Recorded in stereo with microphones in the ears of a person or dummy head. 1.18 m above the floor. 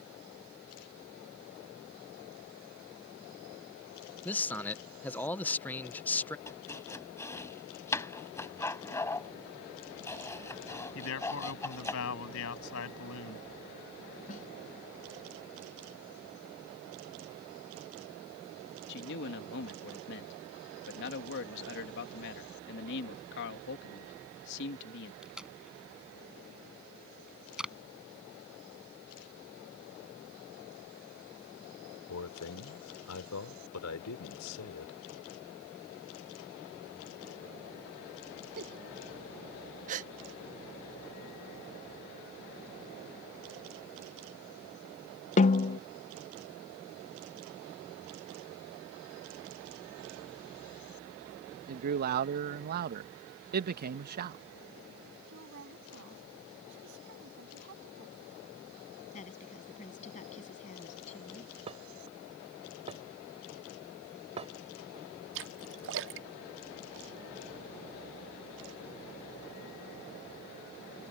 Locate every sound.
4.2 s a man speaking: 10° left (ahead or behind)
6.5 s chopping: 15° left (ahead or behind)
10.9 s a man speaking: 75° left (ahead or behind)
14.3 s a snare drum: 45° left (ahead or behind)
18.9 s a man speaking: 60° left (ahead or behind)
25.2 s tape being pulled: 5° right (ahead or behind)
32.1 s a man speaking: 90° left
38.6 s a giggle: 55° right (ahead or behind)
39.9 s a gasp: 40° right (ahead or behind)
45.4 s a snare drum: 35° left (ahead or behind)
51.7 s a man speaking: 50° right (ahead or behind)
55.3 s a woman speaking: 65° right (ahead or behind)
59.1 s a woman speaking: 40° left (ahead or behind)
61.7 s dishes clattering: 35° right (ahead or behind)
65.3 s a splash: 65° right (ahead or behind)